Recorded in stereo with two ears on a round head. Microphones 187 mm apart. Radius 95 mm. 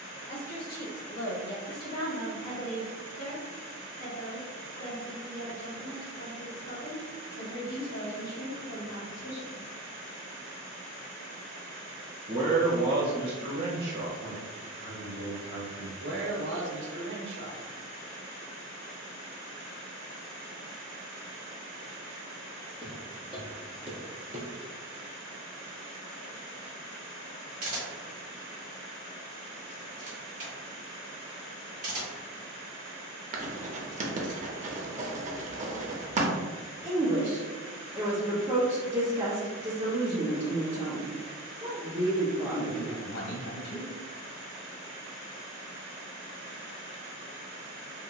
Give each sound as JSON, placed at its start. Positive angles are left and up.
{"t": 0.3, "sound": "a woman speaking", "side_deg": 45, "distance_m": 0.8}
{"t": 1.7, "sound": "a woman speaking", "side_deg": 50, "distance_m": 1.7}
{"t": 7.3, "sound": "a woman speaking", "side_deg": 60, "distance_m": 1.4}
{"t": 12.3, "sound": "a man speaking", "side_deg": -55, "distance_m": 1.1}
{"t": 14.2, "sound": "a man speaking", "side_deg": 60, "distance_m": 1.2}
{"t": 16.0, "sound": "a man speaking", "side_deg": -65, "distance_m": 0.9}
{"t": 22.8, "sound": "footsteps", "side_deg": 5, "distance_m": 1.7}
{"t": 27.6, "sound": "a camera shutter", "side_deg": -35, "distance_m": 1.5}
{"t": 33.3, "sound": "writing", "side_deg": -35, "distance_m": 0.6}
{"t": 36.8, "sound": "a woman speaking", "side_deg": -15, "distance_m": 1.1}
{"t": 42.5, "sound": "a man speaking", "side_deg": 80, "distance_m": 1.4}